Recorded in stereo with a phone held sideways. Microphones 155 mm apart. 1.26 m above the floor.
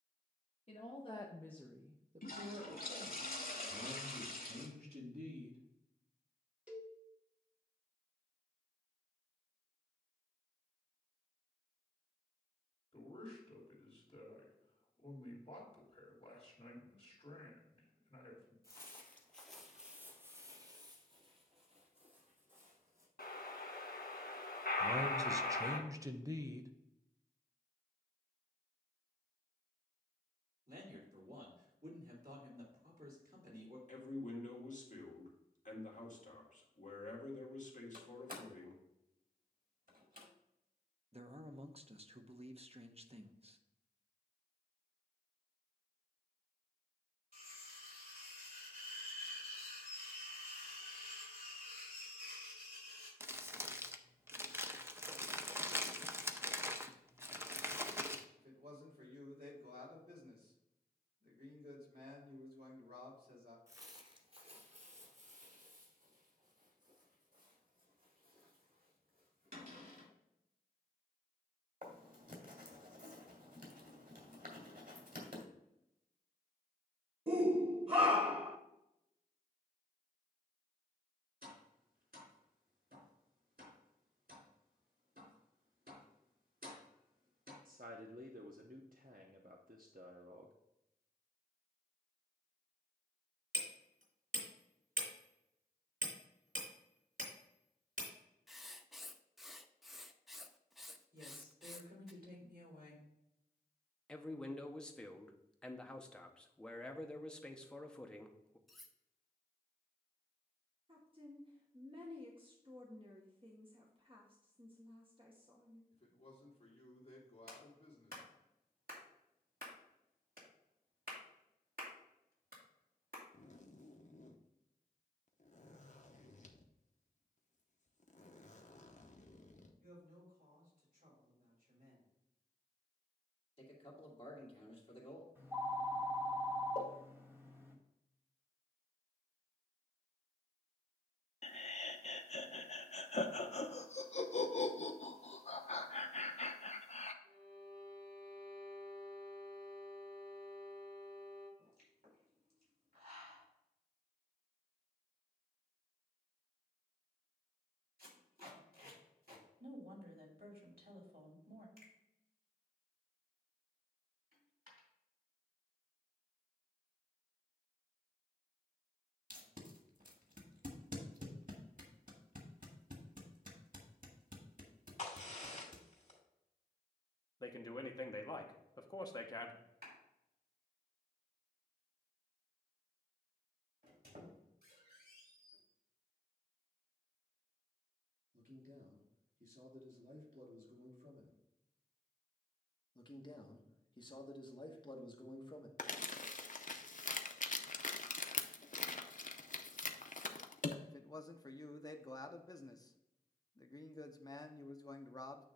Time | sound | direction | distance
0.7 | a woman speaking | 45° left (ahead or behind) | 1.3 m
2.2 | a toilet flushing | 70° left (ahead or behind) | 1.9 m
3.7 | a man speaking | 70° right (ahead or behind) | 3 m
6.7 | a cowbell | 10° right (ahead or behind) | 1.4 m
12.9 | a man speaking | 30° left (ahead or behind) | 3 m
18.6 | footsteps | 20° left (ahead or behind) | 1.7 m
23.2 | an explosion | 80° left | 1.2 m
24.8 | a man speaking | 20° right (ahead or behind) | 0.7 m
30.7 | a man speaking | 75° right (ahead or behind) | 3 m
33.9 | a man speaking | 55° left (ahead or behind) | 1.9 m
37.9 | a door slam | 70° right (ahead or behind) | 1.6 m
41.1 | a man speaking | 40° right (ahead or behind) | 0.7 m
47.3 | cutlery clinking | 85° right | 4 m
53.2 | crumpling | 15° right (ahead or behind) | 0.5 m
58.4 | a man speaking | 85° right | 3 m
63.7 | footsteps | 20° right (ahead or behind) | 1.2 m
69.5 | a cupboard door | 70° right (ahead or behind) | 3 m
71.8 | writing | 65° right (ahead or behind) | 2 m
77.3 | a shout | 40° right (ahead or behind) | 0.6 m
81.4 | tapping | 75° right (ahead or behind) | 4 m
87.7 | a man speaking | 65° right (ahead or behind) | 0.7 m
93.5 | hammering | 65° right (ahead or behind) | 3.5 m
98.5 | writing | centre (ahead or behind) | 0.5 m
101.1 | a woman speaking | 85° right | 4 m
104.1 | a man speaking | 5° left (ahead or behind) | 0.8 m
108.7 | cutlery clinking | centre (ahead or behind) | 0.9 m
110.9 | a woman speaking | 35° right (ahead or behind) | 1.0 m
115.9 | a man speaking | 40° left (ahead or behind) | 2.5 m
117.5 | a clap | 70° right (ahead or behind) | 2.5 m
123.3 | a zipper | 55° left (ahead or behind) | 0.8 m
129.8 | a man speaking | 85° right | 4 m
133.6 | a man speaking | 35° left (ahead or behind) | 2.5 m
135.3 | a phone ringing | 15° right (ahead or behind) | 2 m
136.8 | a pop | 45° left (ahead or behind) | 2 m
141.4 | laughter | 45° left (ahead or behind) | 0.7 m
147.2 | a violin | 75° right (ahead or behind) | 4 m
151.6 | a pop | 80° right | 4 m
158.0 | tape being pulled | 80° right | 2.5 m
159.6 | a woman speaking | 80° right | 2.5 m
161.8 | a finger snap | 70° right (ahead or behind) | 2.5 m
164.3 | a dropped coin | 70° right (ahead or behind) | 2.5 m
169.3 | tape being pulled | 60° right (ahead or behind) | 1.4 m
175.0 | a crack | 45° left (ahead or behind) | 2.5 m
177.4 | a man speaking | 25° left (ahead or behind) | 0.9 m
179.8 | a clap | 85° right | 3.5 m
183.8 | a squeak | 80° right | 3.5 m
188.3 | a man speaking | 65° right (ahead or behind) | 2.5 m
192.9 | a man speaking | 30° left (ahead or behind) | 1.1 m
195.8 | crumpling | 55° left (ahead or behind) | 0.6 m
200.8 | a man speaking | 25° left (ahead or behind) | 0.5 m